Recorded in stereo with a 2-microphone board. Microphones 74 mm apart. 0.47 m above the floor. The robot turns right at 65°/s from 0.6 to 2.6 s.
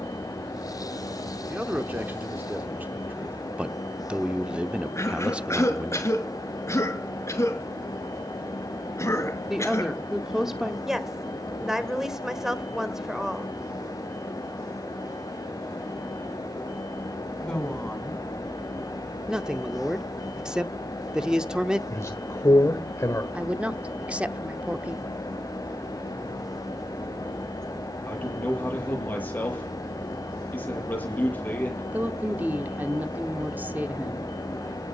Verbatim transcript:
The other objection to this definition is true. But though you live in a palace without windows. The other, who close by. Yes, and I've released myself once for all. Go on. Nothing, my lord, except that he is tormented. His core and our. I would not, except for my poor people. I don't know how to help myself, he said resolutely. Philip indeed had nothing more to say to him.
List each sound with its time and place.
1.5 s a man speaking: 15° right (ahead or behind), 1.2 m; by 3.4 s 25° right (ahead or behind), 1.2 m
3.6 s a man speaking: 15° right (ahead or behind), 0.7 m
5.0 s a cough: 40° left (ahead or behind), 6 m
9.5 s a woman speaking: 5° right (ahead or behind), 1.2 m
10.9 s a woman speaking: 5° right (ahead or behind), 1.6 m
17.4 s a woman speaking: 10° left (ahead or behind), 4 m
19.3 s a man speaking: 10° right (ahead or behind), 0.8 m
21.9 s a man speaking: 40° left (ahead or behind), 1.6 m
23.3 s a woman speaking: 20° right (ahead or behind), 0.8 m
28.1 s a man speaking: 25° left (ahead or behind), 9.5 m
31.9 s a woman speaking: 25° right (ahead or behind), 1.3 m